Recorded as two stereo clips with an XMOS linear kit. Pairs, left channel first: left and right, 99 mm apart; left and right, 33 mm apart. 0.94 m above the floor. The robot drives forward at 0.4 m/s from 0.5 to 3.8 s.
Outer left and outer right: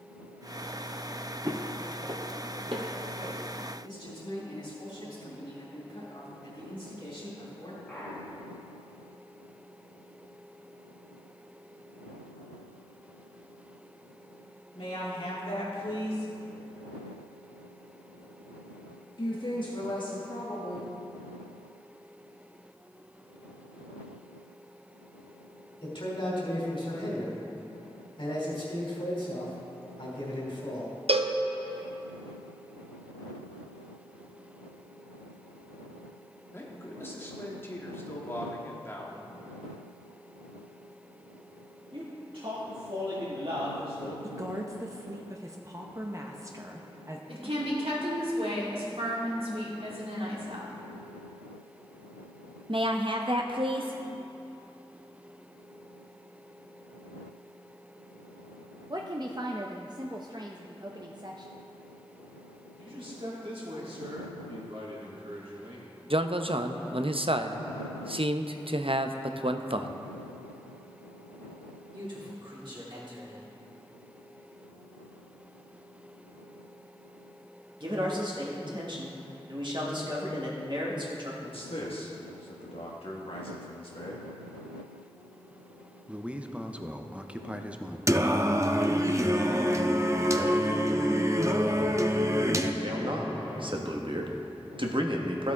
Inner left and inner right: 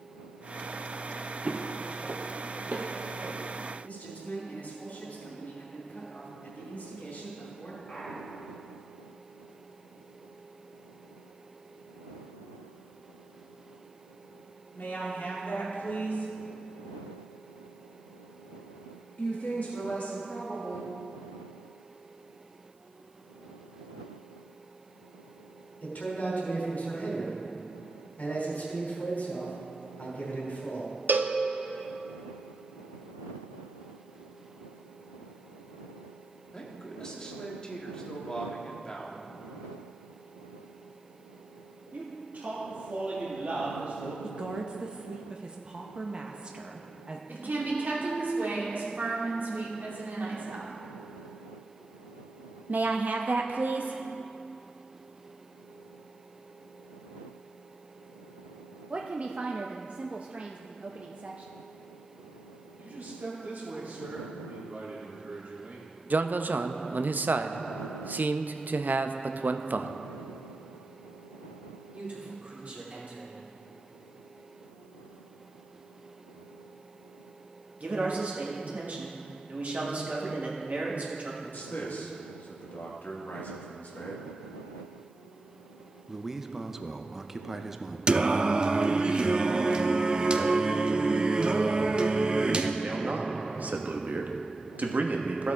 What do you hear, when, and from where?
1.4 s footsteps: 40° right (ahead or behind), 1.2 m; by 3.5 s 55° right (ahead or behind), 2.5 m
3.8 s a man speaking: 55° left (ahead or behind), 3 m
7.9 s a clunk: 10° left (ahead or behind), 4 m
14.8 s a woman speaking: 70° left (ahead or behind), 2.5 m
19.2 s a woman speaking: 50° left (ahead or behind), 1.3 m
25.8 s a man speaking: 60° left (ahead or behind), 3 m
31.1 s a cowbell: 70° right (ahead or behind), 0.7 m
36.5 s a man speaking: 25° left (ahead or behind), 1.6 m
41.9 s a man speaking: 65° right (ahead or behind), 1.9 m
44.2 s a woman speaking: 30° right (ahead or behind), 0.7 m
47.3 s a woman speaking: 75° right (ahead or behind), 2.5 m
52.7 s a woman speaking: 60° right (ahead or behind), 0.7 m
58.9 s a woman speaking: 45° right (ahead or behind), 0.6 m
62.8 s a man speaking: 65° right (ahead or behind), 3 m
66.1 s a man speaking: 65° right (ahead or behind), 0.6 m
71.9 s a man speaking: 55° right (ahead or behind), 3 m
77.8 s a man speaking: 50° right (ahead or behind), 1.7 m
81.4 s a man speaking: 65° left (ahead or behind), 1.4 m
86.1 s a man speaking: 15° right (ahead or behind), 0.6 m
88.1 s singing: 30° right (ahead or behind), 0.6 m
92.8 s a man speaking: 55° right (ahead or behind), 1.1 m